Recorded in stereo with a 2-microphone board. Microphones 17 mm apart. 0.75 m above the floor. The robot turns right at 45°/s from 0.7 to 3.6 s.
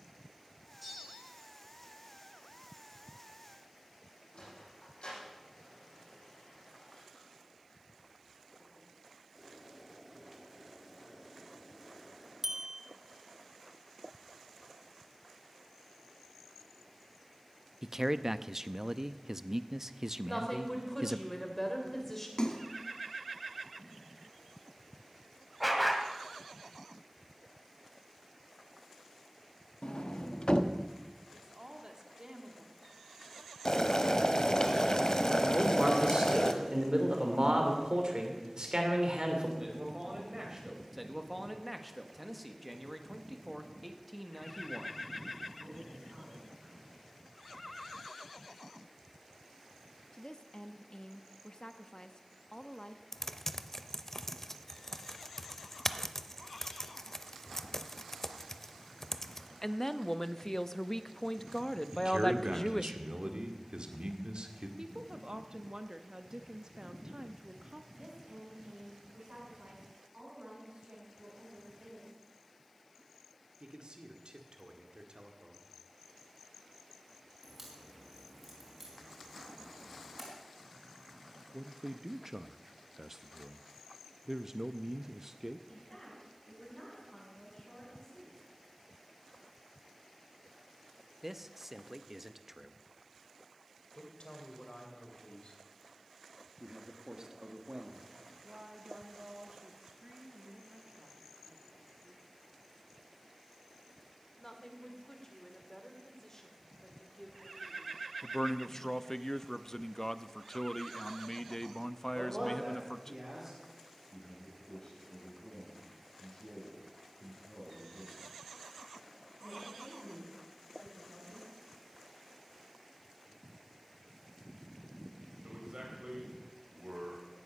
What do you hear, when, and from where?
0.8 s a bell: 5° right (ahead or behind), 8.5 m; by 1.3 s 30° right (ahead or behind), 8.5 m
4.3 s a sliding door: 70° left (ahead or behind), 5 m
9.4 s boiling: 10° right (ahead or behind), 4 m
12.4 s a bell: 30° right (ahead or behind), 1.0 m
17.8 s a man speaking: 30° right (ahead or behind), 0.5 m
20.2 s a woman speaking: 15° left (ahead or behind), 3 m
22.4 s a splash: 50° left (ahead or behind), 1.3 m
25.6 s a dog barking: 5° right (ahead or behind), 1.8 m
29.8 s a sliding door: 65° left (ahead or behind), 0.7 m
31.3 s a woman speaking: 40° right (ahead or behind), 1.8 m
33.6 s boiling: 40° left (ahead or behind), 1.1 m
35.5 s a man speaking: 55° right (ahead or behind), 3 m
39.6 s a man speaking: 35° right (ahead or behind), 4 m
40.9 s a man speaking: centre (ahead or behind), 1.1 m
45.5 s a man speaking: 80° right, 9 m
50.1 s a woman speaking: 50° left (ahead or behind), 0.7 m
53.1 s typing on a keyboard: 25° left (ahead or behind), 0.6 m
59.6 s a woman speaking: 25° left (ahead or behind), 0.6 m
61.9 s a man speaking: 70° right (ahead or behind), 1.7 m
64.8 s a woman speaking: 45° right (ahead or behind), 0.7 m
67.9 s a woman speaking: 85° right, 9 m
73.6 s a man speaking: 70° right (ahead or behind), 1.6 m
77.4 s a crack: 20° right (ahead or behind), 4.5 m
81.5 s a man speaking: 25° right (ahead or behind), 0.5 m
85.7 s a woman speaking: 40° left (ahead or behind), 6 m
91.2 s a man speaking: 15° right (ahead or behind), 0.6 m
93.9 s a woman speaking: 80° left, 2.5 m
96.6 s a man speaking: 45° right (ahead or behind), 1.4 m
98.4 s a woman speaking: 60° right (ahead or behind), 1.4 m
104.4 s a woman speaking: 25° left (ahead or behind), 2 m
108.2 s a man speaking: 25° left (ahead or behind), 0.5 m
112.1 s a man speaking: 30° right (ahead or behind), 3.5 m
114.1 s a man speaking: 55° left (ahead or behind), 7 m
119.4 s a woman speaking: 75° left (ahead or behind), 6 m
125.4 s a man speaking: 75° right (ahead or behind), 3 m